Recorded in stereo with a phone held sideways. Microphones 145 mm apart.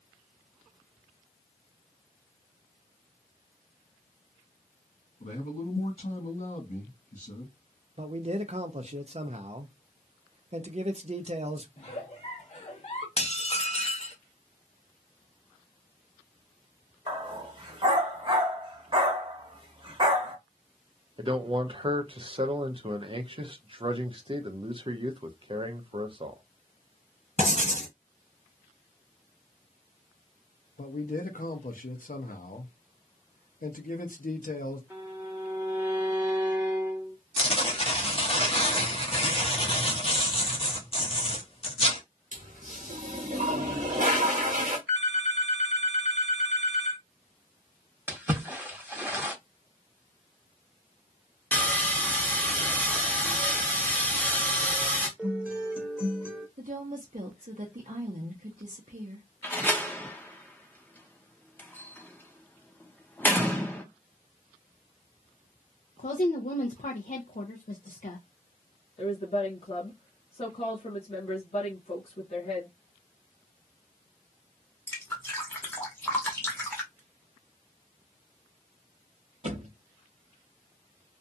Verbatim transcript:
But I have a little more time allowed me, he said. But we did accomplish it somehow. And to give its details, I don't want her to settle into an anxious, drudging state and lose her youth with caring for us all. But we did accomplish it somehow. And to give its details, the dome was built so that the island could disappear. Closing the Women's Party headquarters was discussed. There was the Budding Club, so called from its members budding folks with their head.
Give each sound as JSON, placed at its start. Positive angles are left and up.
{"t": 5.2, "sound": "a man speaking", "side_deg": 55, "distance_m": 1.7}
{"t": 8.0, "sound": "a man speaking", "side_deg": -50, "distance_m": 0.5}
{"t": 11.8, "sound": "a giggle", "side_deg": 50, "distance_m": 0.9}
{"t": 13.2, "sound": "dishes clattering", "side_deg": 45, "distance_m": 0.6}
{"t": 17.1, "sound": "a dog barking", "side_deg": -35, "distance_m": 0.8}
{"t": 21.2, "sound": "a man speaking", "side_deg": -40, "distance_m": 0.5}
{"t": 27.4, "sound": "writing", "side_deg": 55, "distance_m": 1.7}
{"t": 30.8, "sound": "a man speaking", "side_deg": 70, "distance_m": 0.7}
{"t": 34.9, "sound": "a violin", "side_deg": -10, "distance_m": 0.8}
{"t": 37.4, "sound": "tearing paper", "side_deg": 40, "distance_m": 0.8}
{"t": 42.3, "sound": "a toilet flushing", "side_deg": -60, "distance_m": 0.9}
{"t": 44.9, "sound": "a phone ringing", "side_deg": 50, "distance_m": 0.5}
{"t": 48.1, "sound": "a splash", "side_deg": -10, "distance_m": 0.7}
{"t": 51.5, "sound": "sawing", "side_deg": 10, "distance_m": 0.7}
{"t": 55.2, "sound": "a guitar", "side_deg": -10, "distance_m": 0.8}
{"t": 56.6, "sound": "a woman speaking", "side_deg": -60, "distance_m": 0.6}
{"t": 59.4, "sound": "a door slam", "side_deg": 10, "distance_m": 0.6}
{"t": 66.0, "sound": "a woman speaking", "side_deg": 60, "distance_m": 0.6}
{"t": 69.0, "sound": "a woman speaking", "side_deg": 40, "distance_m": 0.7}
{"t": 74.9, "sound": "dripping", "side_deg": 15, "distance_m": 0.8}
{"t": 79.5, "sound": "a thud", "side_deg": -50, "distance_m": 0.6}